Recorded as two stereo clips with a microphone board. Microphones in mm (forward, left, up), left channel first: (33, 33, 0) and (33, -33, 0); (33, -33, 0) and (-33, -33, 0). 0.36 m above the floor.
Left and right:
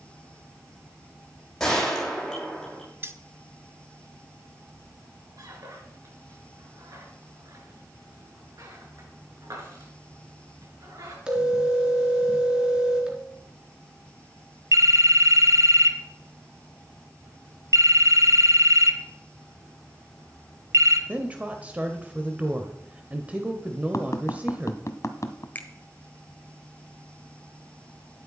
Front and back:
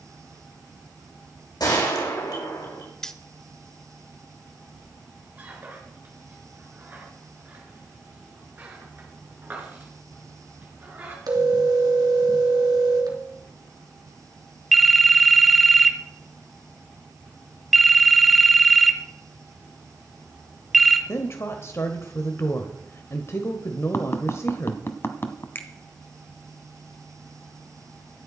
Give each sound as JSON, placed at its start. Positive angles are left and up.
{"t": 1.6, "sound": "a gunshot", "azimuth_deg": 10, "distance_m": 6.0}
{"t": 3.0, "sound": "keys jangling", "azimuth_deg": -75, "distance_m": 0.7}
{"t": 4.7, "sound": "a squeak", "azimuth_deg": -115, "distance_m": 3.5}
{"t": 11.3, "sound": "a phone ringing", "azimuth_deg": -160, "distance_m": 3.5}
{"t": 14.7, "sound": "a phone ringing", "azimuth_deg": -90, "distance_m": 1.3}
{"t": 21.1, "sound": "a woman speaking", "azimuth_deg": -25, "distance_m": 1.3}
{"t": 23.9, "sound": "tapping", "azimuth_deg": 50, "distance_m": 1.1}
{"t": 25.6, "sound": "a finger snap", "azimuth_deg": 40, "distance_m": 1.2}